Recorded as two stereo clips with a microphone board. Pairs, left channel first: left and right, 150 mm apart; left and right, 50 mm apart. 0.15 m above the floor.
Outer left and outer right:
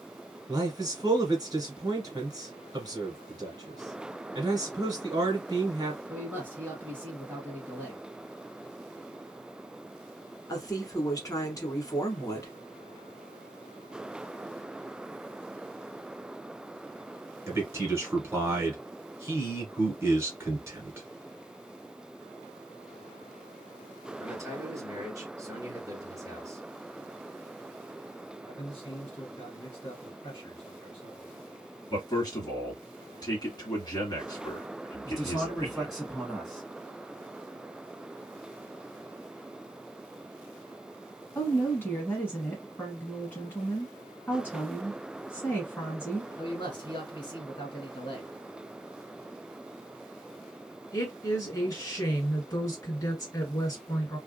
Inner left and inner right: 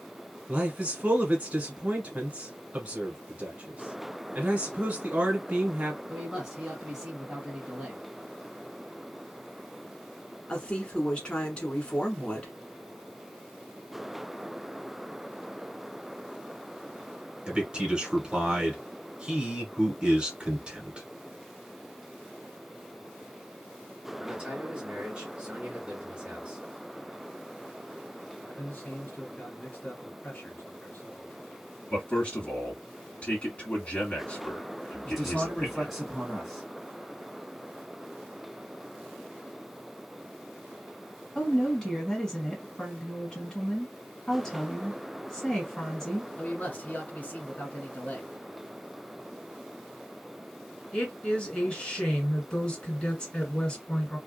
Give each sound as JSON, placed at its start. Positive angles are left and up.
{"t": 0.5, "sound": "a man speaking", "side_deg": -25, "distance_m": 1.4}
{"t": 6.1, "sound": "a man speaking", "side_deg": -15, "distance_m": 1.2}
{"t": 10.5, "sound": "a woman speaking", "side_deg": 25, "distance_m": 1.4}
{"t": 17.5, "sound": "a man speaking", "side_deg": -20, "distance_m": 1.4}
{"t": 24.2, "sound": "a man speaking", "side_deg": -20, "distance_m": 1.8}
{"t": 28.4, "sound": "a man speaking", "side_deg": 25, "distance_m": 1.6}
{"t": 31.9, "sound": "a man speaking", "side_deg": 25, "distance_m": 1.9}
{"t": 35.0, "sound": "a man speaking", "side_deg": 0, "distance_m": 1.3}
{"t": 41.4, "sound": "a woman speaking", "side_deg": 15, "distance_m": 1.2}
{"t": 46.4, "sound": "a man speaking", "side_deg": 30, "distance_m": 1.5}
{"t": 50.9, "sound": "a woman speaking", "side_deg": 20, "distance_m": 2.0}